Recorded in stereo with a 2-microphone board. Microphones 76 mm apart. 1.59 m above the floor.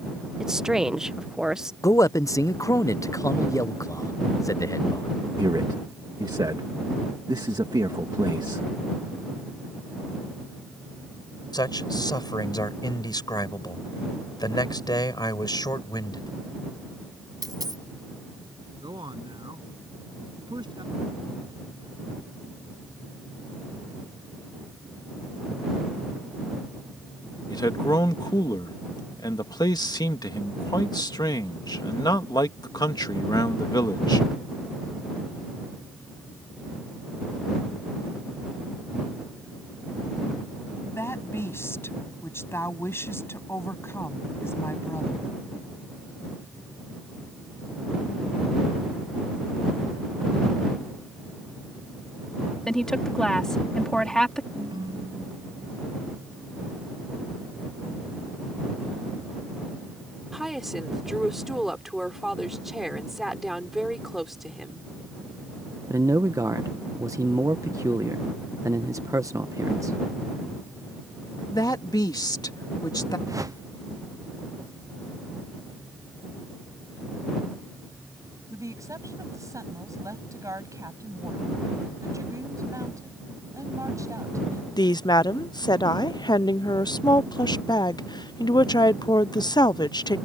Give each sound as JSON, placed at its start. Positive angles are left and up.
{"t": 0.4, "sound": "a woman speaking", "side_deg": -10}
{"t": 1.8, "sound": "a man speaking", "side_deg": 45}
{"t": 5.4, "sound": "a man speaking", "side_deg": -70}
{"t": 11.5, "sound": "a man speaking", "side_deg": 65}
{"t": 17.4, "sound": "a dropped coin", "side_deg": -60}
{"t": 18.8, "sound": "a man speaking", "side_deg": -90}
{"t": 27.5, "sound": "a man speaking", "side_deg": 65}
{"t": 40.9, "sound": "a woman speaking", "side_deg": 35}
{"t": 52.7, "sound": "a woman speaking", "side_deg": 5}
{"t": 54.5, "sound": "a ringtone", "side_deg": -85}
{"t": 60.3, "sound": "a woman speaking", "side_deg": -5}
{"t": 65.9, "sound": "a man speaking", "side_deg": -45}
{"t": 71.5, "sound": "a woman speaking", "side_deg": 60}
{"t": 73.3, "sound": "a whoosh", "side_deg": -50}
{"t": 78.5, "sound": "a woman speaking", "side_deg": -45}
{"t": 84.8, "sound": "a woman speaking", "side_deg": 70}